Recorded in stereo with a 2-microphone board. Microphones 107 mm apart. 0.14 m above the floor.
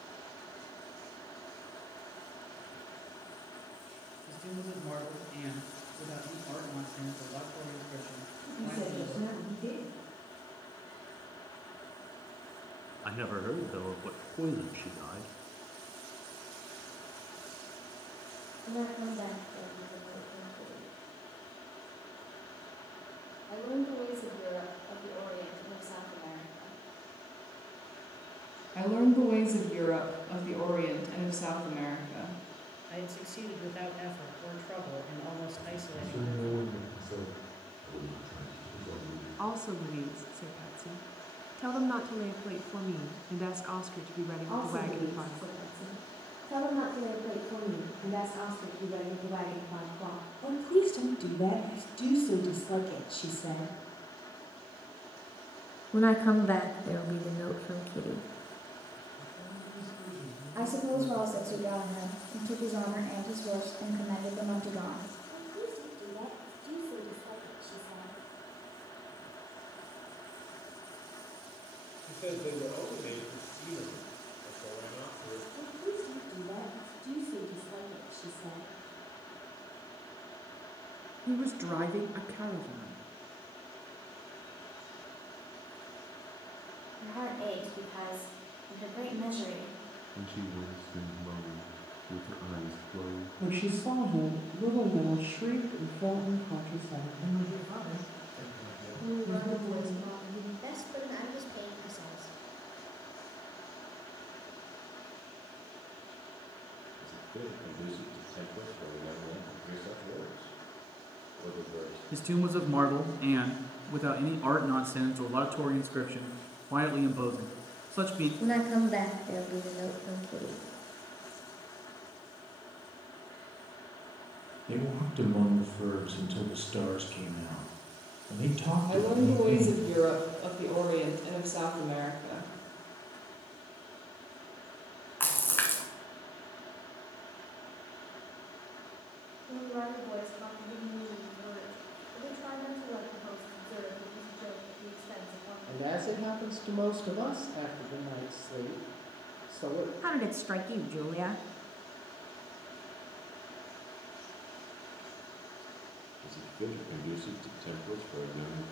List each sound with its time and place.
4.3 s a man speaking: 10° right (ahead or behind), 3 m
8.5 s a woman speaking: 5° left (ahead or behind), 4 m
13.0 s a man speaking: 15° right (ahead or behind), 1.2 m
18.7 s a woman speaking: 55° right (ahead or behind), 4 m
23.5 s a woman speaking: 35° left (ahead or behind), 4.5 m
28.8 s a woman speaking: 10° left (ahead or behind), 3.5 m
32.9 s a man speaking: 5° right (ahead or behind), 3 m
35.6 s a man speaking: 40° right (ahead or behind), 6 m
39.4 s a woman speaking: 10° right (ahead or behind), 1.1 m
44.5 s a woman speaking: 25° right (ahead or behind), 3 m
50.4 s a woman speaking: 55° left (ahead or behind), 3 m
55.9 s a woman speaking: 20° left (ahead or behind), 1.2 m
59.2 s a man speaking: 40° right (ahead or behind), 6.5 m
60.5 s a woman speaking: 25° right (ahead or behind), 1.6 m
65.3 s a woman speaking: 60° right (ahead or behind), 5 m
72.1 s a man speaking: 20° left (ahead or behind), 3.5 m
75.5 s a woman speaking: 15° right (ahead or behind), 6 m
81.3 s a woman speaking: 20° right (ahead or behind), 1.5 m
87.0 s a woman speaking: 15° right (ahead or behind), 6.5 m
90.2 s a man speaking: 10° right (ahead or behind), 1.2 m
93.4 s a woman speaking: 20° right (ahead or behind), 3.5 m
97.2 s a man speaking: 25° right (ahead or behind), 7 m
99.0 s a woman speaking: 45° right (ahead or behind), 2.5 m
100.6 s a woman speaking: 35° right (ahead or behind), 2.5 m
107.0 s a man speaking: 40° right (ahead or behind), 5 m
112.1 s a man speaking: 20° right (ahead or behind), 1.2 m
118.4 s a woman speaking: 5° left (ahead or behind), 2.5 m
124.7 s a man speaking: 65° right (ahead or behind), 3.5 m
128.9 s a woman speaking: 60° right (ahead or behind), 3.5 m
135.2 s a splash: 20° left (ahead or behind), 1.7 m
139.5 s a woman speaking: 15° right (ahead or behind), 6.5 m
145.7 s a woman speaking: 50° right (ahead or behind), 2.5 m
150.0 s a woman speaking: 25° right (ahead or behind), 1.2 m
156.2 s a man speaking: 60° right (ahead or behind), 2.5 m